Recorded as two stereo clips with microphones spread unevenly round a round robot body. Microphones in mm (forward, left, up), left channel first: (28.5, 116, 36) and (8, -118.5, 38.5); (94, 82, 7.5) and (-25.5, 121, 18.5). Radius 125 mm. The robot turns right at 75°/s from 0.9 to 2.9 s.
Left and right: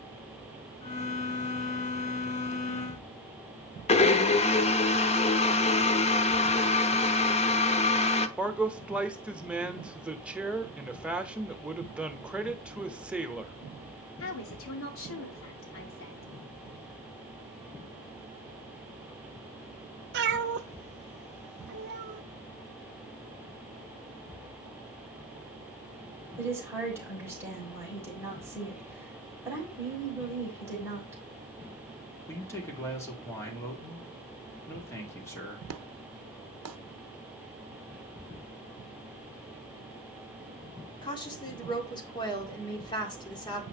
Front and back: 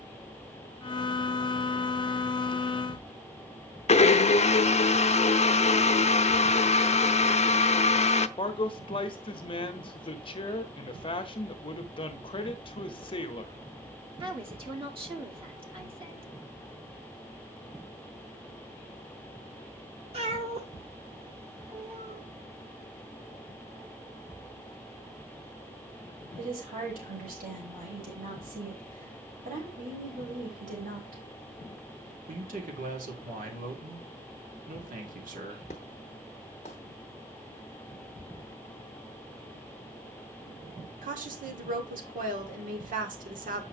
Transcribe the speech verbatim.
Fargo sliced his man to the chair in a fashion that would have done credit to a sailor. "I wish that you were not sure of that," I said. Ow! It is hard to understand why he did not see it, but I really believe he did not. "Will you take a glass of wine, Wilton?" "No, thank you, sir." Cautiously the rope was coiled and made fast to the saddle.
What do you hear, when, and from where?
3.9 s a blender: 20° left, 0.7 m
8.4 s a man speaking: 10° right, 1.1 m
14.2 s a woman speaking: 115° left, 2.5 m
20.1 s a cat meowing: 140° right, 0.5 m
26.4 s a woman speaking: 175° right, 3.5 m
32.3 s a man speaking: 165° left, 2 m
35.7 s an explosion: 80° right, 0.7 m
41.0 s a woman speaking: 155° left, 2.0 m